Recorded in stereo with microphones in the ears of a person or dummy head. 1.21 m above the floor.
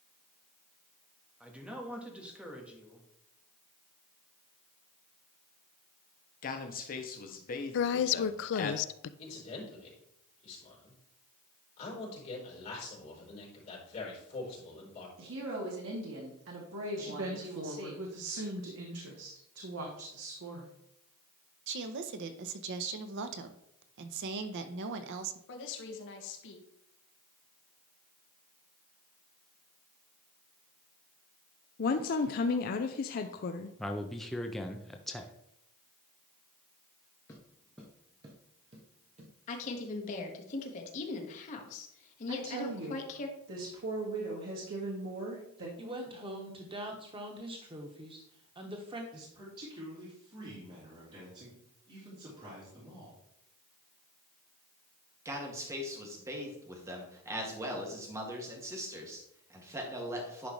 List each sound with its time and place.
1.4 s a man speaking: 10° right (ahead or behind), 1.5 m
6.4 s a man speaking: 45° left (ahead or behind), 1.0 m
7.7 s a woman speaking: 65° left (ahead or behind), 0.5 m
9.2 s a man speaking: 40° left (ahead or behind), 4 m
15.2 s a woman speaking: 65° right (ahead or behind), 1.8 m
17.0 s a woman speaking: 75° right (ahead or behind), 1.3 m
21.7 s a woman speaking: 60° right (ahead or behind), 0.8 m
25.5 s a woman speaking: 65° left (ahead or behind), 1.5 m
31.8 s a woman speaking: 50° left (ahead or behind), 0.5 m
33.8 s a man speaking: centre (ahead or behind), 0.6 m
37.3 s footsteps: 15° left (ahead or behind), 1.2 m; by 39.3 s 45° right (ahead or behind), 2 m
39.5 s a woman speaking: 40° left (ahead or behind), 1.5 m
42.3 s a woman speaking: 65° right (ahead or behind), 1.6 m
45.8 s a woman speaking: 25° right (ahead or behind), 1.2 m
49.1 s a man speaking: 30° right (ahead or behind), 3.5 m
55.2 s a man speaking: 20° right (ahead or behind), 2.0 m